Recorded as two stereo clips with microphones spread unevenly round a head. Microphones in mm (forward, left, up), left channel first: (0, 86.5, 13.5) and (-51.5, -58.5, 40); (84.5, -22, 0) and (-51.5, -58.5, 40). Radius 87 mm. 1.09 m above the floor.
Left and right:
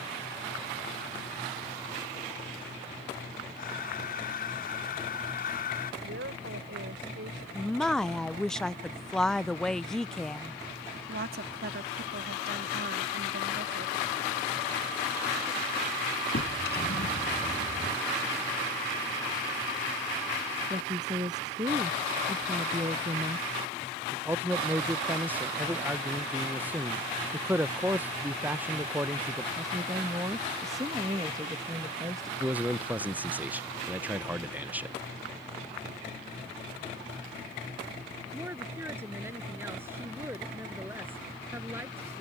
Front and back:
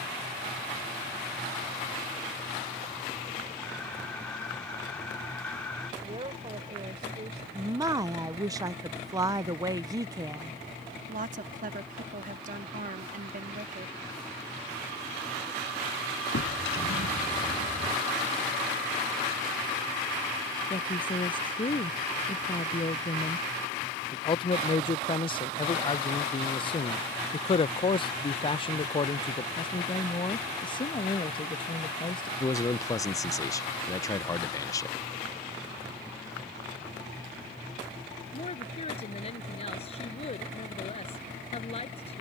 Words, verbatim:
My, I wish I could fly the way ye can. Lots of clever people have done harm and been wicked. What you say is true, replied the old woman. The ultimate major premise of every argument being assumed. It could, of course, be fashioned according to the present day more. Soon I knew to return the place. It was an unpleasant sensation, and I tried hard to banish it. More of a Puritan than anything else, she would, nevertheless, have liked to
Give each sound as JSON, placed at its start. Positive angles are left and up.
{"t": 3.6, "sound": "breathing", "azimuth_deg": 100}
{"t": 6.0, "sound": "a woman speaking", "azimuth_deg": -115}
{"t": 7.5, "sound": "a woman speaking", "azimuth_deg": 125}
{"t": 11.1, "sound": "a woman speaking", "azimuth_deg": -135}
{"t": 16.3, "sound": "a drawer", "azimuth_deg": 30}
{"t": 20.7, "sound": "a woman speaking", "azimuth_deg": -40}
{"t": 24.1, "sound": "a man speaking", "azimuth_deg": -25}
{"t": 29.6, "sound": "a woman speaking", "azimuth_deg": -35}
{"t": 32.4, "sound": "a man speaking", "azimuth_deg": -25}
{"t": 38.3, "sound": "a woman speaking", "azimuth_deg": -35}